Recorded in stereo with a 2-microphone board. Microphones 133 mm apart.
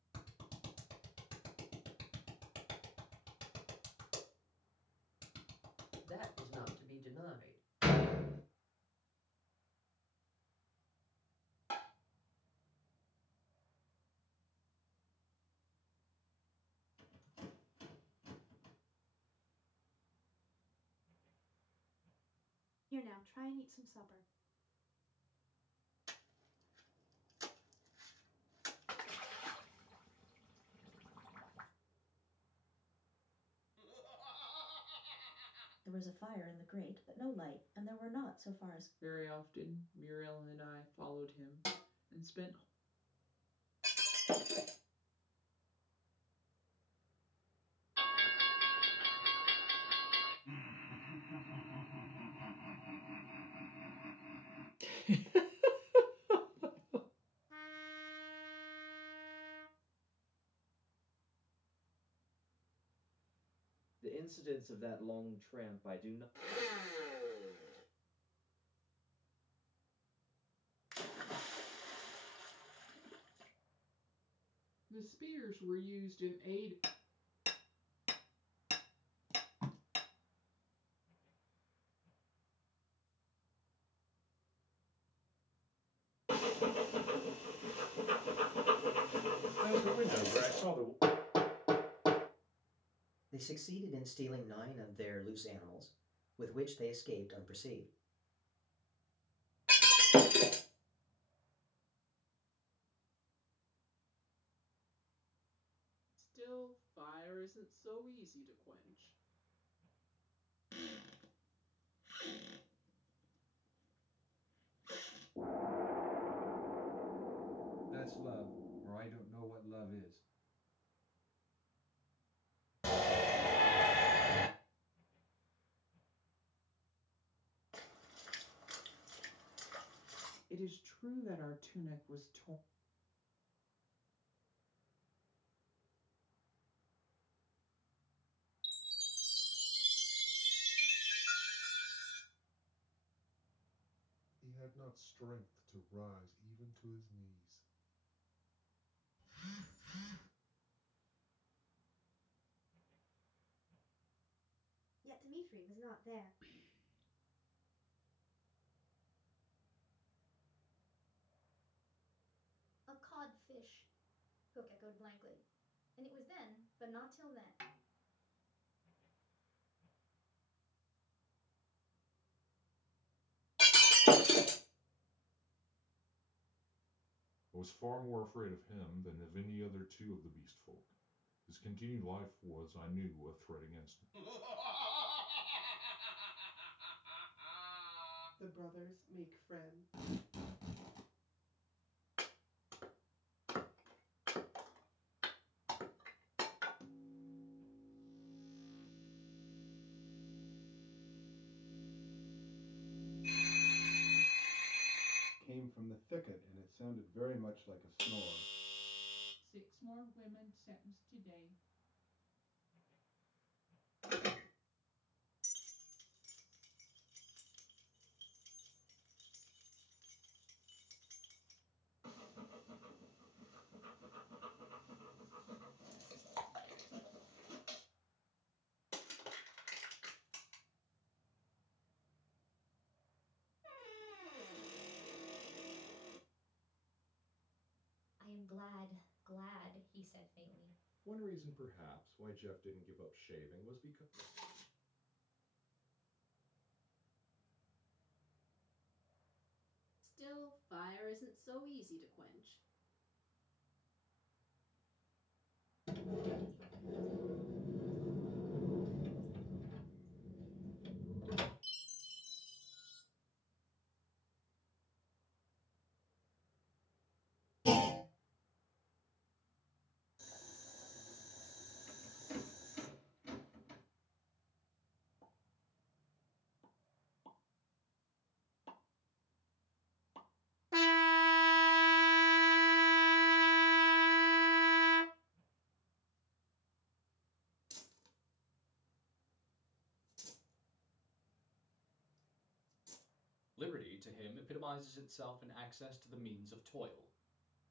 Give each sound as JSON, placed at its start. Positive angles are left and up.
{"t": 0.1, "sound": "a clap", "side_deg": 40, "distance_m": 2.0}
{"t": 6.0, "sound": "a woman speaking", "side_deg": 35, "distance_m": 2.0}
{"t": 7.8, "sound": "a door slam", "side_deg": -5, "distance_m": 1.1}
{"t": 11.7, "sound": "tapping", "side_deg": 20, "distance_m": 0.8}
{"t": 17.0, "sound": "a rattle", "side_deg": 45, "distance_m": 2.0}
{"t": 22.9, "sound": "a woman speaking", "side_deg": 15, "distance_m": 1.2}
{"t": 26.1, "sound": "breathing", "side_deg": -30, "distance_m": 0.6}
{"t": 28.9, "sound": "a splash", "side_deg": 10, "distance_m": 1.6}
{"t": 33.8, "sound": "laughter", "side_deg": -10, "distance_m": 1.3}
{"t": 35.9, "sound": "a woman speaking", "side_deg": 15, "distance_m": 1.4}
{"t": 39.0, "sound": "a woman speaking", "side_deg": 15, "distance_m": 1.2}
{"t": 41.6, "sound": "a snare drum", "side_deg": 50, "distance_m": 1.8}
{"t": 43.8, "sound": "breaking glass", "side_deg": -25, "distance_m": 0.6}
{"t": 48.0, "sound": "a bell", "side_deg": -20, "distance_m": 0.9}
{"t": 50.5, "sound": "laughter", "side_deg": 25, "distance_m": 1.9}
{"t": 54.8, "sound": "a giggle", "side_deg": -15, "distance_m": 0.6}
{"t": 57.5, "sound": "a trumpet", "side_deg": 30, "distance_m": 0.6}
{"t": 64.0, "sound": "a man speaking", "side_deg": 10, "distance_m": 1.4}
{"t": 66.3, "sound": "a blender", "side_deg": 15, "distance_m": 1.5}
{"t": 70.9, "sound": "a splash", "side_deg": 0, "distance_m": 0.8}
{"t": 74.9, "sound": "a woman speaking", "side_deg": -20, "distance_m": 1.7}
{"t": 76.8, "sound": "hammering", "side_deg": 55, "distance_m": 0.7}
{"t": 79.3, "sound": "tape being pulled", "side_deg": -15, "distance_m": 0.9}
{"t": 86.3, "sound": "breathing", "side_deg": 60, "distance_m": 1.1}
{"t": 89.6, "sound": "a man speaking", "side_deg": 10, "distance_m": 1.5}
{"t": 91.0, "sound": "hammering", "side_deg": 40, "distance_m": 1.5}
{"t": 93.3, "sound": "a man speaking", "side_deg": 0, "distance_m": 1.1}
{"t": 99.7, "sound": "breaking glass", "side_deg": -15, "distance_m": 0.7}
{"t": 106.2, "sound": "a woman speaking", "side_deg": 25, "distance_m": 1.2}
{"t": 110.7, "sound": "a squeak", "side_deg": 20, "distance_m": 0.7}
{"t": 115.4, "sound": "an explosion", "side_deg": -10, "distance_m": 0.7}
{"t": 117.9, "sound": "a man speaking", "side_deg": 20, "distance_m": 1.9}
{"t": 122.8, "sound": "a shout", "side_deg": 20, "distance_m": 1.4}
{"t": 127.7, "sound": "a splash", "side_deg": -5, "distance_m": 1.3}
{"t": 130.5, "sound": "a woman speaking", "side_deg": 20, "distance_m": 1.1}
{"t": 138.6, "sound": "a chime", "side_deg": 30, "distance_m": 2.0}
{"t": 144.4, "sound": "a man speaking", "side_deg": 30, "distance_m": 1.9}
{"t": 149.2, "sound": "a phone buzzing", "side_deg": 35, "distance_m": 1.2}
{"t": 155.0, "sound": "a woman speaking", "side_deg": 15, "distance_m": 1.3}
{"t": 156.4, "sound": "whispering", "side_deg": -5, "distance_m": 1.0}
{"t": 162.9, "sound": "a woman speaking", "side_deg": 0, "distance_m": 1.4}
{"t": 167.6, "sound": "a snare drum", "side_deg": -10, "distance_m": 0.6}
{"t": 173.6, "sound": "breaking glass", "side_deg": 45, "distance_m": 1.4}
{"t": 177.5, "sound": "a man speaking", "side_deg": 30, "distance_m": 2.0}
{"t": 184.1, "sound": "laughter", "side_deg": 45, "distance_m": 2.0}
{"t": 188.4, "sound": "a woman speaking", "side_deg": 45, "distance_m": 2.0}
{"t": 189.9, "sound": "tearing paper", "side_deg": 30, "distance_m": 1.2}
{"t": 192.2, "sound": "chopping", "side_deg": -20, "distance_m": 0.9}
{"t": 196.8, "sound": "a microwave", "side_deg": 30, "distance_m": 1.2}
{"t": 203.2, "sound": "a phone ringing", "side_deg": 60, "distance_m": 1.5}
{"t": 205.4, "sound": "a man speaking", "side_deg": 40, "distance_m": 1.7}
{"t": 208.0, "sound": "a bell", "side_deg": 50, "distance_m": 1.5}
{"t": 209.4, "sound": "a woman speaking", "side_deg": 25, "distance_m": 1.4}
{"t": 214.0, "sound": "an alarm", "side_deg": 15, "distance_m": 1.4}
{"t": 215.4, "sound": "keys jangling", "side_deg": -20, "distance_m": 0.8}
{"t": 222.0, "sound": "breathing", "side_deg": -30, "distance_m": 1.5}
{"t": 228.9, "sound": "crushing", "side_deg": 20, "distance_m": 1.8}
{"t": 233.6, "sound": "a squeak", "side_deg": 45, "distance_m": 1.4}
{"t": 238.2, "sound": "a woman speaking", "side_deg": 20, "distance_m": 1.5}
{"t": 241.1, "sound": "a man speaking", "side_deg": 15, "distance_m": 1.2}
{"t": 244.1, "sound": "chewing", "side_deg": 10, "distance_m": 1.2}
{"t": 250.0, "sound": "a woman speaking", "side_deg": 15, "distance_m": 1.2}
{"t": 255.9, "sound": "a sliding door", "side_deg": 35, "distance_m": 1.4}
{"t": 261.6, "sound": "a chime", "side_deg": 10, "distance_m": 0.9}
{"t": 267.6, "sound": "a clunk", "side_deg": 40, "distance_m": 0.7}
{"t": 270.2, "sound": "boiling", "side_deg": 30, "distance_m": 1.7}
{"t": 271.9, "sound": "a rattle", "side_deg": 5, "distance_m": 1.8}
{"t": 275.2, "sound": "a pop", "side_deg": 50, "distance_m": 0.9}
{"t": 280.7, "sound": "a trumpet", "side_deg": -30, "distance_m": 0.5}
{"t": 287.7, "sound": "crumpling", "side_deg": -35, "distance_m": 0.6}
{"t": 293.6, "sound": "a man speaking", "side_deg": 0, "distance_m": 1.3}